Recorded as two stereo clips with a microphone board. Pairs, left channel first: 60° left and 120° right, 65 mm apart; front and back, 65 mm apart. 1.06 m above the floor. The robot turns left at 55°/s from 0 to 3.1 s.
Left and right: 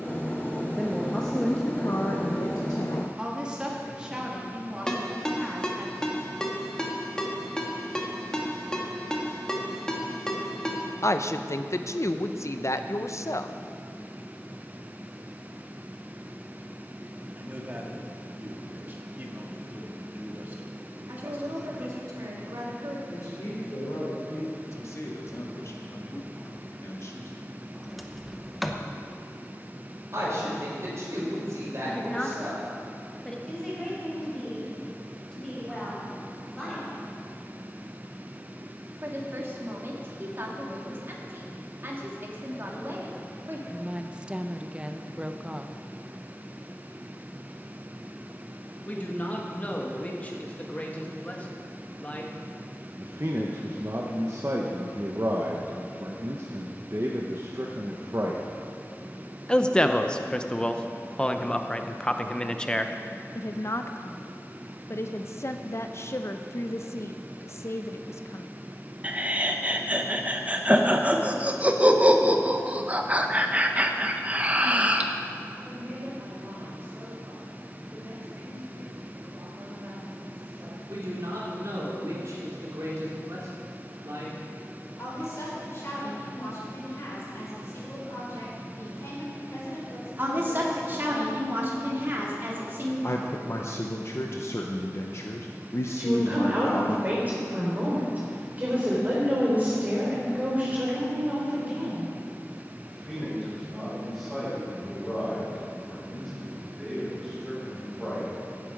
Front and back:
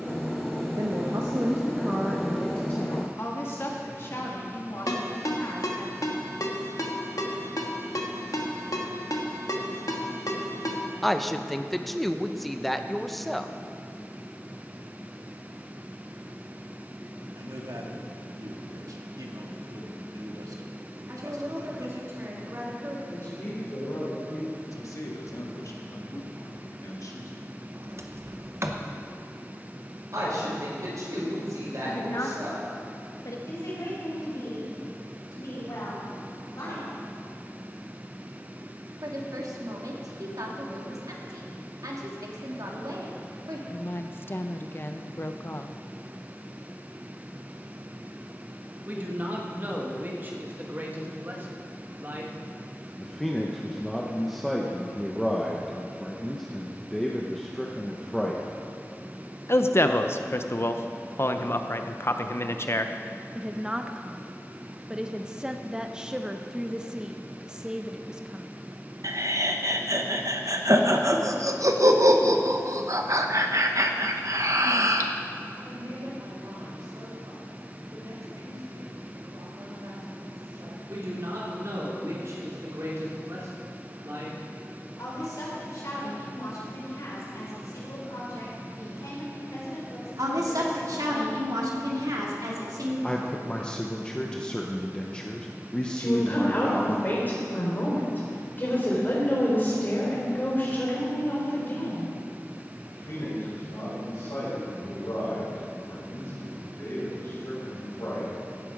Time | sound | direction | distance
0.8 | a woman speaking | 165° left | 1.0 m
3.2 | a woman speaking | 45° right | 2 m
4.9 | a ringtone | 20° right | 1.4 m
11.0 | a woman speaking | 85° left | 0.6 m
17.4 | a man speaking | straight behind | 1.7 m
21.1 | a woman speaking | 135° right | 2.5 m
23.1 | a man speaking | 35° left | 3 m
24.7 | a man speaking | 25° left | 1.9 m
27.8 | a sliding door | 150° left | 0.8 m
30.1 | a woman speaking | 160° right | 4.5 m
31.9 | a woman speaking | 15° right | 1.3 m
33.5 | a woman speaking | 20° right | 5.5 m
39.0 | a woman speaking | 170° right | 1.8 m
43.7 | a woman speaking | 50° right | 0.6 m
48.9 | a man speaking | 125° left | 1.6 m
53.0 | a man speaking | 90° right | 0.9 m
59.5 | a man speaking | 5° right | 0.7 m
63.4 | a woman speaking | 105° left | 0.5 m
69.0 | laughter | 175° left | 1.1 m
75.6 | a woman speaking | 170° right | 4 m
80.9 | a man speaking | 150° right | 2.5 m
85.0 | a woman speaking | 20° left | 4.5 m
90.2 | a woman speaking | 175° right | 2.5 m
93.0 | a man speaking | 65° left | 0.8 m
96.0 | a woman speaking | 60° right | 4.5 m
102.8 | a man speaking | 35° right | 5.5 m